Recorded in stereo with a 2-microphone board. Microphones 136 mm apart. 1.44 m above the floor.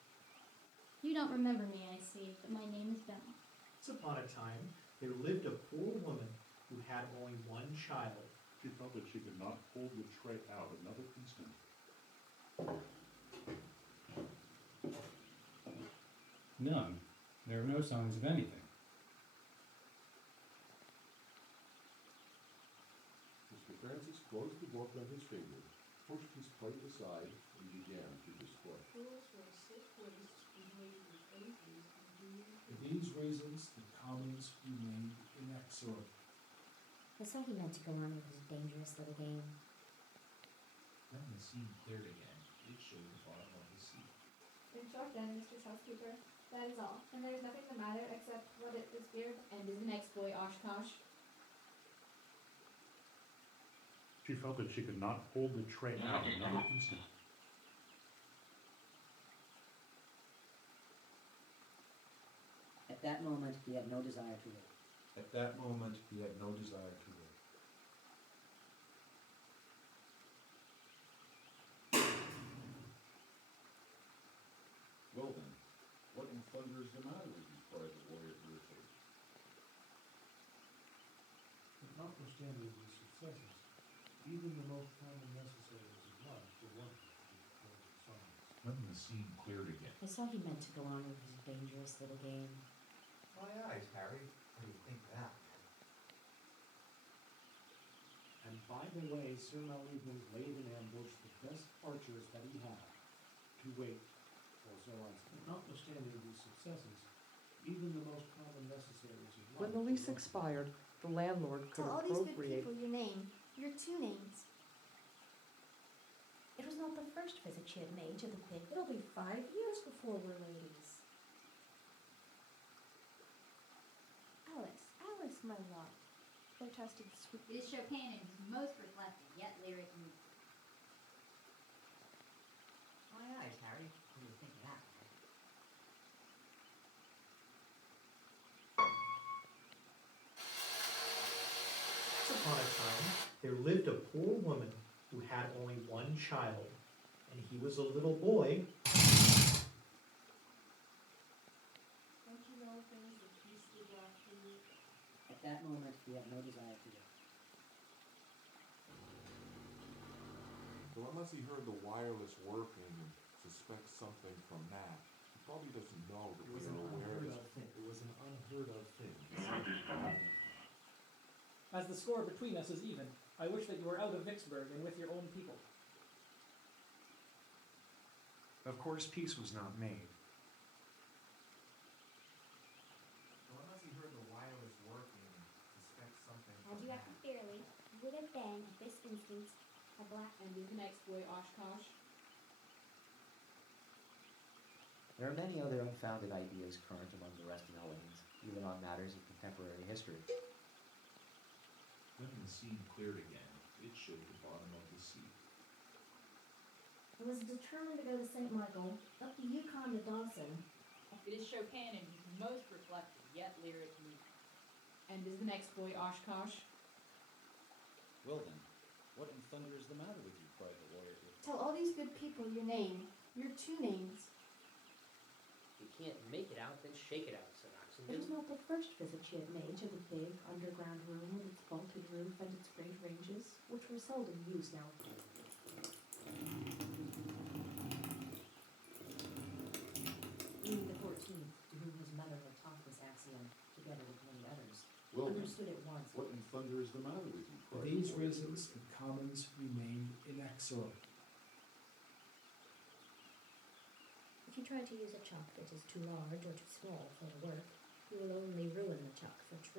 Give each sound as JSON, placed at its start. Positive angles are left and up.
{"t": 1.0, "sound": "a woman speaking", "side_deg": -10, "distance_m": 0.6}
{"t": 3.8, "sound": "a man speaking", "side_deg": 75, "distance_m": 1.7}
{"t": 8.6, "sound": "a man speaking", "side_deg": 50, "distance_m": 1.8}
{"t": 12.6, "sound": "footsteps", "side_deg": 25, "distance_m": 1.8}
{"t": 16.6, "sound": "a man speaking", "side_deg": -75, "distance_m": 0.6}
{"t": 23.5, "sound": "a man speaking", "side_deg": -60, "distance_m": 1.0}
{"t": 28.9, "sound": "a woman speaking", "side_deg": 0, "distance_m": 1.6}
{"t": 32.7, "sound": "a man speaking", "side_deg": 50, "distance_m": 1.4}
{"t": 37.2, "sound": "a woman speaking", "side_deg": 80, "distance_m": 0.6}
{"t": 41.1, "sound": "a man speaking", "side_deg": 85, "distance_m": 2.5}
{"t": 44.7, "sound": "a woman speaking", "side_deg": 35, "distance_m": 1.0}
{"t": 49.5, "sound": "a woman speaking", "side_deg": 60, "distance_m": 1.1}
{"t": 54.2, "sound": "a man speaking", "side_deg": 15, "distance_m": 0.7}
{"t": 56.0, "sound": "a man speaking", "side_deg": 40, "distance_m": 0.9}
{"t": 62.9, "sound": "a man speaking", "side_deg": 55, "distance_m": 1.9}
{"t": 65.2, "sound": "a man speaking", "side_deg": 45, "distance_m": 0.8}
{"t": 71.9, "sound": "a clap", "side_deg": -55, "distance_m": 1.3}
{"t": 75.1, "sound": "a man speaking", "side_deg": 65, "distance_m": 1.6}
{"t": 81.8, "sound": "a man speaking", "side_deg": -55, "distance_m": 1.4}
{"t": 88.6, "sound": "a man speaking", "side_deg": 90, "distance_m": 2.5}
{"t": 90.0, "sound": "a woman speaking", "side_deg": 60, "distance_m": 0.8}
{"t": 93.3, "sound": "a man speaking", "side_deg": 35, "distance_m": 2.5}
{"t": 98.4, "sound": "a man speaking", "side_deg": 55, "distance_m": 2.0}
{"t": 105.3, "sound": "a man speaking", "side_deg": 60, "distance_m": 1.8}
{"t": 109.6, "sound": "a woman speaking", "side_deg": -10, "distance_m": 0.5}
{"t": 111.7, "sound": "a woman speaking", "side_deg": 20, "distance_m": 0.8}
{"t": 116.6, "sound": "a woman speaking", "side_deg": 0, "distance_m": 1.0}
{"t": 118.7, "sound": "a woman speaking", "side_deg": 40, "distance_m": 1.6}
{"t": 124.5, "sound": "a woman speaking", "side_deg": -5, "distance_m": 0.6}
{"t": 127.5, "sound": "a woman speaking", "side_deg": 30, "distance_m": 3.0}
{"t": 133.1, "sound": "a man speaking", "side_deg": -35, "distance_m": 1.2}
{"t": 138.8, "sound": "a piano", "side_deg": 25, "distance_m": 0.9}
{"t": 140.4, "sound": "sawing", "side_deg": 60, "distance_m": 2.5}
{"t": 142.2, "sound": "a man speaking", "side_deg": -15, "distance_m": 1.4}
{"t": 148.8, "sound": "a drill", "side_deg": -50, "distance_m": 1.0}
{"t": 152.2, "sound": "a woman speaking", "side_deg": 50, "distance_m": 2.5}
{"t": 155.3, "sound": "a man speaking", "side_deg": 55, "distance_m": 2.0}
{"t": 158.9, "sound": "a microwave", "side_deg": 10, "distance_m": 1.4}
{"t": 160.9, "sound": "a man speaking", "side_deg": -40, "distance_m": 0.5}
{"t": 166.4, "sound": "a man speaking", "side_deg": 65, "distance_m": 2.5}
{"t": 167.7, "sound": "a man speaking", "side_deg": -50, "distance_m": 0.7}
{"t": 169.3, "sound": "a man speaking", "side_deg": -25, "distance_m": 1.1}
{"t": 171.7, "sound": "a man speaking", "side_deg": 30, "distance_m": 0.6}
{"t": 178.7, "sound": "a man speaking", "side_deg": -5, "distance_m": 0.7}
{"t": 183.5, "sound": "a man speaking", "side_deg": 30, "distance_m": 3.0}
{"t": 186.6, "sound": "a woman speaking", "side_deg": 50, "distance_m": 0.7}
{"t": 190.4, "sound": "a woman speaking", "side_deg": 80, "distance_m": 1.7}
{"t": 195.2, "sound": "a man speaking", "side_deg": 30, "distance_m": 0.6}
{"t": 200.3, "sound": "a cowbell", "side_deg": 45, "distance_m": 1.1}
{"t": 202.2, "sound": "a man speaking", "side_deg": 80, "distance_m": 1.6}
{"t": 207.2, "sound": "a woman speaking", "side_deg": 70, "distance_m": 0.9}
{"t": 211.2, "sound": "a woman speaking", "side_deg": -50, "distance_m": 0.8}
{"t": 215.1, "sound": "a woman speaking", "side_deg": 65, "distance_m": 1.0}
{"t": 218.2, "sound": "a man speaking", "side_deg": 55, "distance_m": 0.5}
{"t": 221.4, "sound": "a woman speaking", "side_deg": 25, "distance_m": 2.0}
{"t": 225.8, "sound": "a man speaking", "side_deg": 5, "distance_m": 0.8}
{"t": 228.1, "sound": "a woman speaking", "side_deg": -30, "distance_m": 1.1}
{"t": 235.0, "sound": "dripping", "side_deg": -45, "distance_m": 0.6}
{"t": 240.6, "sound": "a woman speaking", "side_deg": 45, "distance_m": 1.1}
{"t": 245.1, "sound": "a man speaking", "side_deg": 30, "distance_m": 1.0}
{"t": 247.7, "sound": "a man speaking", "side_deg": 75, "distance_m": 0.9}
{"t": 254.5, "sound": "a woman speaking", "side_deg": -80, "distance_m": 0.6}